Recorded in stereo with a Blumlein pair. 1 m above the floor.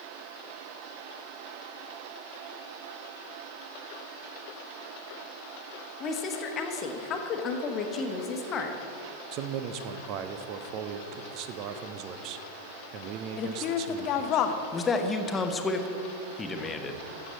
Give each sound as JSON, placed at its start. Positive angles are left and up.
{"t": 6.0, "sound": "a woman speaking", "azimuth_deg": 30, "distance_m": 1.1}
{"t": 9.3, "sound": "a man speaking", "azimuth_deg": -40, "distance_m": 0.6}
{"t": 13.4, "sound": "a woman speaking", "azimuth_deg": 35, "distance_m": 0.8}
{"t": 14.7, "sound": "a man speaking", "azimuth_deg": 15, "distance_m": 0.9}